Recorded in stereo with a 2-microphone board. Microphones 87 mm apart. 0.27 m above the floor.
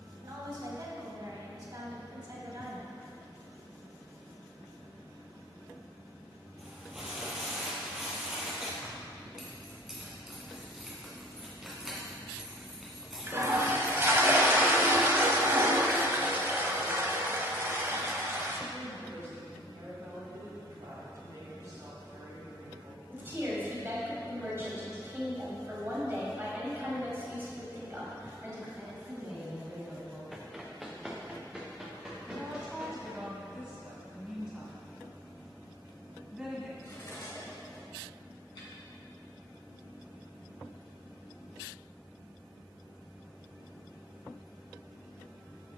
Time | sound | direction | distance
0.2 | a woman speaking | 45° right (ahead or behind) | 1.4 m
6.6 | crumpling | 5° right (ahead or behind) | 1.3 m
8.8 | keys jangling | 5° right (ahead or behind) | 1.7 m
13.3 | a toilet flushing | 30° right (ahead or behind) | 0.7 m
18.7 | a woman speaking | 45° right (ahead or behind) | 1.9 m
23.1 | a woman speaking | 25° right (ahead or behind) | 1.7 m
28.8 | a woman speaking | 15° right (ahead or behind) | 2.0 m
30.3 | running footsteps | 5° right (ahead or behind) | 1.0 m
32.2 | a woman speaking | 10° right (ahead or behind) | 1.5 m
36.8 | cutlery clinking | 40° left (ahead or behind) | 2.0 m
38.6 | a snare drum | 65° left (ahead or behind) | 1.9 m